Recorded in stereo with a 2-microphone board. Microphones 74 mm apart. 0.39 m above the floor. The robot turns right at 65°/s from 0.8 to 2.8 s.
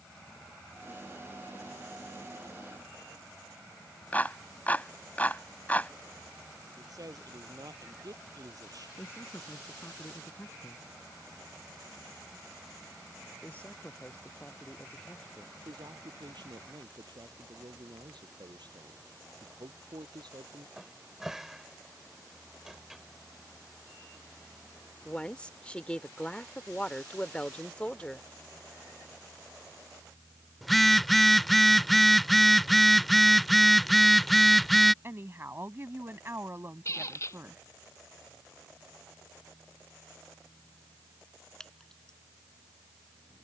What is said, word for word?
It says it is not an it, it is a they sacrificed the property of the customer. They sacrificed the property of the customer. His occupation at night attracted the roving eyes of Firestone. He poked forth his head from... Once, she gave a glass of water to a Belgian soldier. Anyhow, I'll give you an hour alone together first.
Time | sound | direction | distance
4.1 | a clap | 20° left (ahead or behind) | ?
6.8 | a man speaking | 60° right (ahead or behind) | ?
9.0 | a man speaking | 30° left (ahead or behind) | ?
13.4 | a man speaking | 20° left (ahead or behind) | ?
15.7 | a man speaking | 80° right | ?
20.8 | a cupboard door | 5° right (ahead or behind) | ?
25.1 | a woman speaking | 15° left (ahead or behind) | ?
30.6 | a phone buzzing | centre (ahead or behind) | ?
35.0 | a woman speaking | 35° right (ahead or behind) | ?
36.9 | a squeak | 45° left (ahead or behind) | ?
41.6 | dripping | 10° left (ahead or behind) | ?